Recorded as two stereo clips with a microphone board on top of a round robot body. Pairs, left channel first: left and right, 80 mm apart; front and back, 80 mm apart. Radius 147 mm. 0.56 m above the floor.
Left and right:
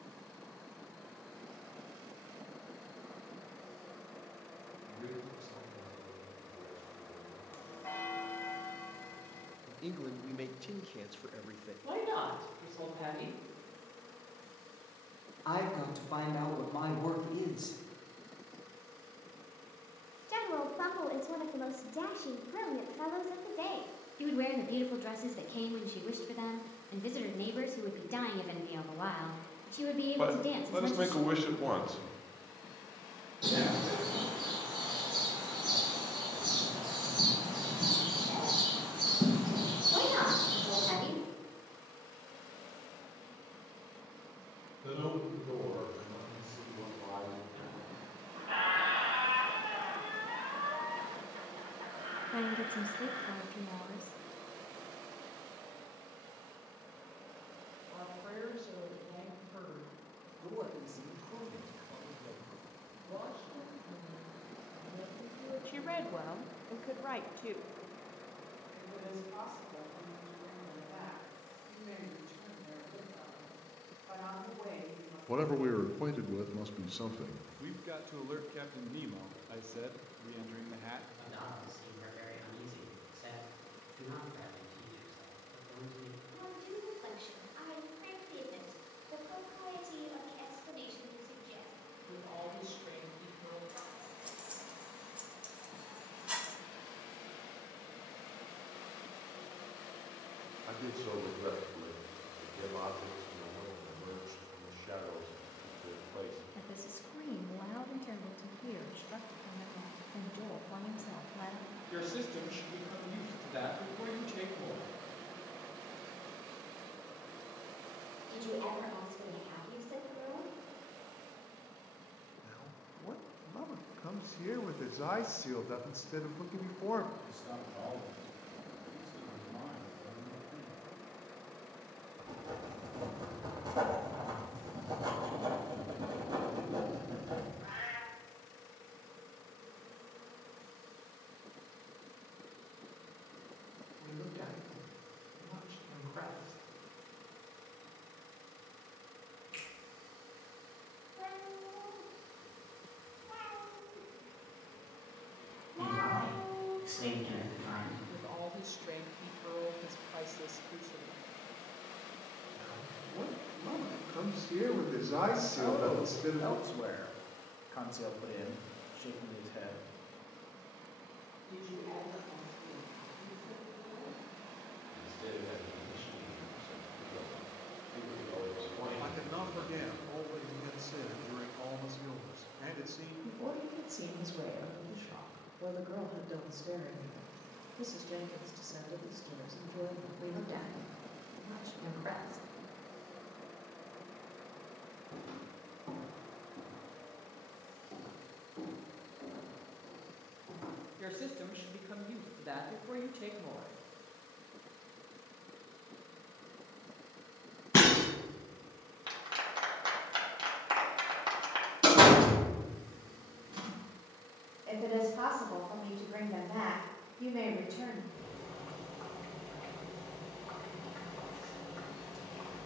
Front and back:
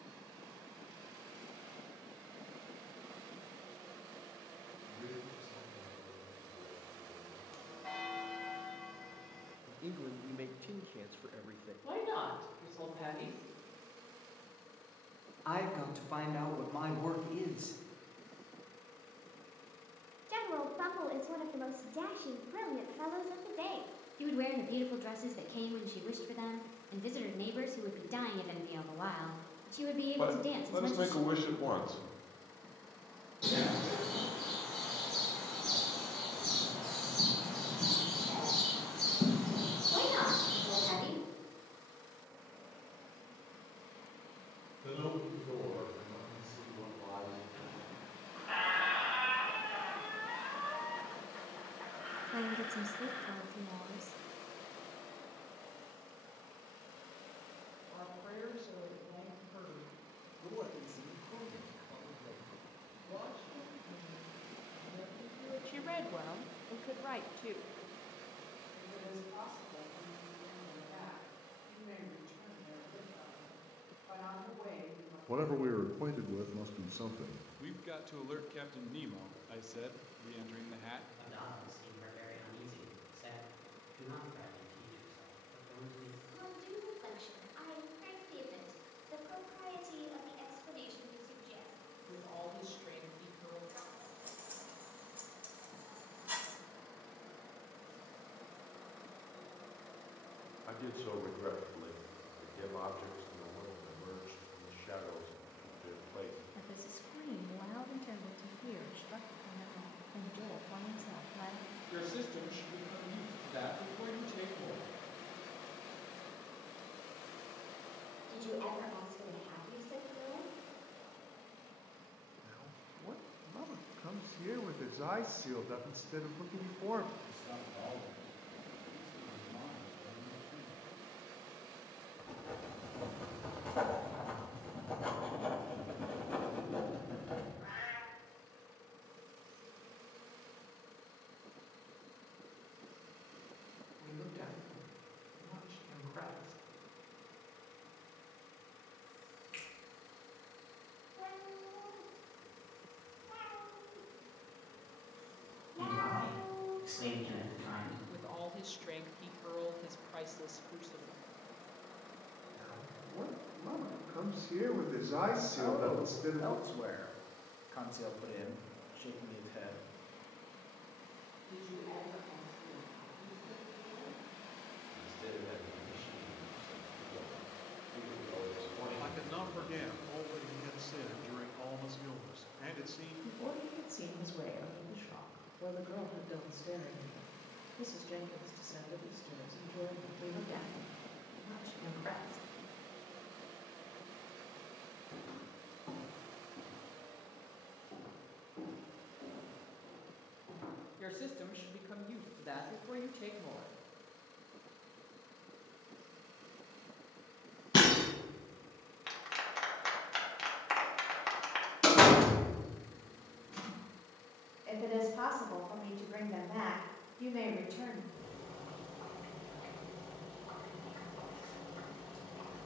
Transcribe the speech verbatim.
In England, we make tin cans for everything. Why not? You sold patties? I've got to find out what my worth is. General Bumble is one of the most dashing, brilliant fellows of the day. He would wear the beautiful dresses that came when she wished for them, and visit her neighbors who would be dying of envy all the while. And she would be able but to dance as much as she... Let us make a wish at once. Why not, Little Patty? Then open the door and let me see what lies within. Try and get some sleep for a few hours. Our prayers are at length heard. Door is important. Watchman came and met me to a... She read well and could write too. If it is possible for you to bring them back, you may return there with them. But on the way, you must... Whatever we are acquainted with must be something. We've got to alert Captain Nemo, I said, re-entering the hat. Adama seemed very uneasy, said, "Do not try to teach yourself, but go into me." On due reflection, I frankly admit the propriety of the explanation you suggest. With all his strength, he hurled... I did so regretfully. The dim objects in the room emerged from the shadows and took their place. At this, a scream, loud and terrible to hear, struck the Cornell, and Joel flung himself flat. Your assistants should become used to that before you take more. Did you ever ask her to have you, said Camilla? Now, what lover comes here with his eyes sealed up instead of looking before him? It's not all of it. It keeps in his mind only a thing. We looked at him, much impressed. And I, exclaimed Kenneth Defiant. With all his strength, he hurled his priceless crucible. Now, what lover comes here with his eyes sealed oh, up instead of... Elsewhere, Conseil put in, shaking his head. Did you ever ask her to have you, said Camilla? Instead of having a machine, said Camilla, it would be always fine. I could not forget all that he had said during Alma's illness, and it seemed... Before he had seen his way out of the shock, while the girl had done staring at him, Missus Jenkins descended the stairs and joined them. We looked at him, much impressed. Your system should become used to that before you take more. If it is possible for me to bring them back, you may return.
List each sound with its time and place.
4.9 s a man speaking: 60° right, 3.5 m; by 7.4 s 35° right, 4.5 m
7.5 s a bell: 75° left, 0.8 m
9.7 s a man speaking: 170° right, 0.6 m
11.8 s a woman speaking: 55° right, 2.0 m
15.4 s a man speaking: 70° left, 1.2 m
20.3 s a woman speaking: 130° left, 1.0 m
24.2 s a woman speaking: 45° left, 1.1 m
30.2 s a man speaking: 5° right, 1.0 m
33.4 s a bird: 75° right, 2.5 m
39.9 s a woman speaking: 45° right, 2.5 m
44.8 s a man speaking: 60° right, 3 m
47.5 s a squeak: 90° right, 1.0 m
52.3 s a woman speaking: 155° left, 0.7 m
57.9 s a woman speaking: 10° right, 2.5 m
60.4 s a man speaking: 50° right, 1.3 m
63.0 s a woman speaking: 65° right, 3 m
65.7 s a woman speaking: 50° left, 0.6 m
68.7 s a woman speaking: 35° right, 3.5 m
75.3 s a man speaking: 175° right, 0.7 m
77.6 s a man speaking: 100° right, 0.7 m
81.2 s a man speaking: 55° right, 3.5 m
86.2 s a woman speaking: 85° right, 2 m
92.1 s a woman speaking: 45° right, 2.5 m
93.7 s scissors: 150° right, 1.1 m
100.7 s a man speaking: 60° right, 1.1 m
106.5 s a woman speaking: 50° left, 0.8 m
111.9 s a woman speaking: straight ahead, 2 m
118.3 s a woman speaking: 75° right, 2.5 m
122.4 s a man speaking: 130° left, 0.7 m
127.2 s a man speaking: 10° right, 2 m
132.2 s writing: 70° right, 1.1 m
137.6 s a cat meowing: 55° right, 1.2 m
144.0 s a woman speaking: 60° right, 2.5 m
149.5 s a finger snap: 70° right, 2.5 m
151.2 s a cat meowing: 10° right, 2.5 m
155.8 s a man speaking: 45° right, 2.5 m
158.1 s a woman speaking: 90° right, 0.8 m
162.6 s a man speaking: 130° right, 1.7 m
165.6 s a man speaking: 50° left, 1.1 m
171.5 s a woman speaking: 45° right, 3 m
174.9 s a man speaking: 50° right, 2.5 m
179.0 s a man speaking: 80° right, 0.9 m
183.2 s a woman speaking: 55° right, 1.0 m
190.2 s a woman speaking: 55° right, 1.2 m
195.1 s footsteps: 75° right, 2.5 m; by 200.8 s 35° right, 5 m
201.0 s a woman speaking: 45° right, 0.9 m
207.7 s breaking glass: 30° left, 0.8 m
209.1 s a clap: 85° right, 1.6 m
211.8 s a door slam: 80° right, 1.4 m
214.7 s a woman speaking: 60° right, 2.0 m
218.1 s boiling: 5° right, 2 m